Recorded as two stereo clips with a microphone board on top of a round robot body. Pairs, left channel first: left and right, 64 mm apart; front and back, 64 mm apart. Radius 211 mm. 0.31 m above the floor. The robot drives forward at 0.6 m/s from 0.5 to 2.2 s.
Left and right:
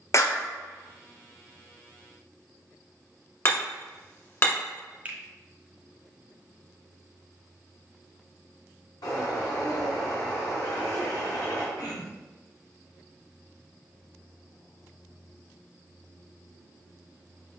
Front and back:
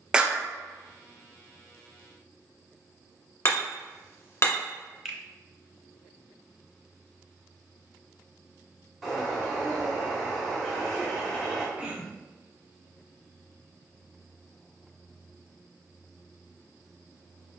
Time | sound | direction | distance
0.1 | a clap | 105° left | 0.8 m
3.5 | hammering | 45° left | 1.6 m
5.0 | a finger snap | 100° right | 1.1 m
9.0 | a bird | 90° left | 1.8 m
11.8 | throat clearing | 105° left | 0.9 m